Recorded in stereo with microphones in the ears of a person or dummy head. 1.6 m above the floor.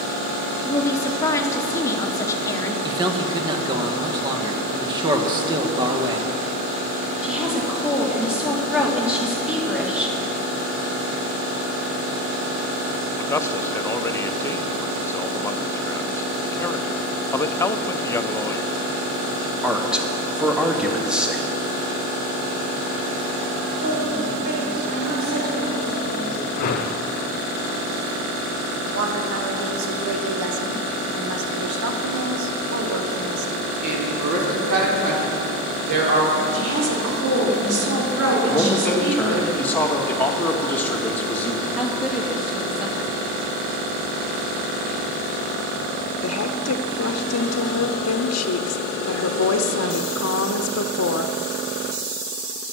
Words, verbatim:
You will be surprised to see me on such an errand. He felt he could not go on much longer, and the shore was still far away. She has a cold and a sore throat, and she's feverish. Augustus had already engaged with all the Mothertress, character of an eloquent young lawyer. Art, for argument's sake. There are... She has a cold and a sore throat. The moment that he turned, he saw that the author of the disturbance was you. How good it is to have suffered. The hectic flushed into her thin cheeks, but her voice sounded calm as before.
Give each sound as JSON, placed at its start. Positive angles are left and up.
{"t": 0.7, "sound": "a woman speaking", "side_deg": 20, "distance_m": 1.3}
{"t": 2.8, "sound": "a man speaking", "side_deg": -20, "distance_m": 1.5}
{"t": 7.2, "sound": "a woman speaking", "side_deg": 0, "distance_m": 2.5}
{"t": 13.2, "sound": "a man speaking", "side_deg": 10, "distance_m": 0.7}
{"t": 19.6, "sound": "a man speaking", "side_deg": -10, "distance_m": 1.4}
{"t": 23.8, "sound": "a woman speaking", "side_deg": -45, "distance_m": 6.0}
{"t": 26.6, "sound": "a whoosh", "side_deg": 45, "distance_m": 0.9}
{"t": 28.9, "sound": "a woman speaking", "side_deg": -80, "distance_m": 2.0}
{"t": 33.8, "sound": "a man speaking", "side_deg": -45, "distance_m": 4.5}
{"t": 36.5, "sound": "a woman speaking", "side_deg": -80, "distance_m": 4.5}
{"t": 38.5, "sound": "a man speaking", "side_deg": 15, "distance_m": 1.6}
{"t": 41.8, "sound": "a woman speaking", "side_deg": 0, "distance_m": 1.8}
{"t": 46.2, "sound": "a woman speaking", "side_deg": 80, "distance_m": 0.8}